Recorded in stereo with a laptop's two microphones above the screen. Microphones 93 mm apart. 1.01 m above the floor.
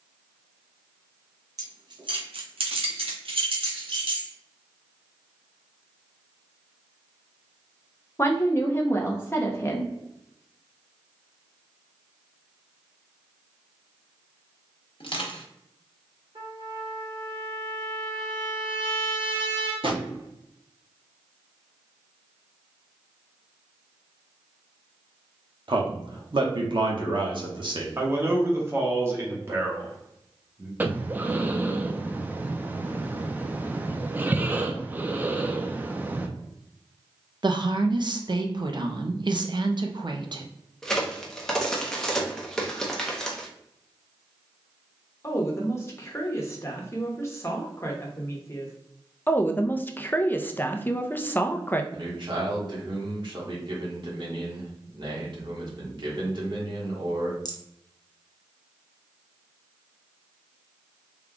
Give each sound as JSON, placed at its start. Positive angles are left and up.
{"t": 1.6, "sound": "keys jangling", "side_deg": -40, "distance_m": 0.9}
{"t": 8.2, "sound": "a woman speaking", "side_deg": 25, "distance_m": 0.6}
{"t": 15.0, "sound": "crushing", "side_deg": 65, "distance_m": 0.9}
{"t": 16.4, "sound": "a trumpet", "side_deg": -55, "distance_m": 1.6}
{"t": 19.8, "sound": "a drawer", "side_deg": -65, "distance_m": 1.1}
{"t": 25.7, "sound": "a man speaking", "side_deg": -60, "distance_m": 1.1}
{"t": 28.0, "sound": "a man speaking", "side_deg": -30, "distance_m": 1.0}
{"t": 30.8, "sound": "breathing", "side_deg": -20, "distance_m": 0.6}
{"t": 37.4, "sound": "a woman speaking", "side_deg": -55, "distance_m": 0.6}
{"t": 40.8, "sound": "a crack", "side_deg": 5, "distance_m": 0.6}
{"t": 45.2, "sound": "a woman speaking", "side_deg": 30, "distance_m": 0.9}
{"t": 49.3, "sound": "a woman speaking", "side_deg": 20, "distance_m": 0.5}
{"t": 51.9, "sound": "a man speaking", "side_deg": -55, "distance_m": 1.4}
{"t": 57.5, "sound": "a rattle", "side_deg": 40, "distance_m": 0.6}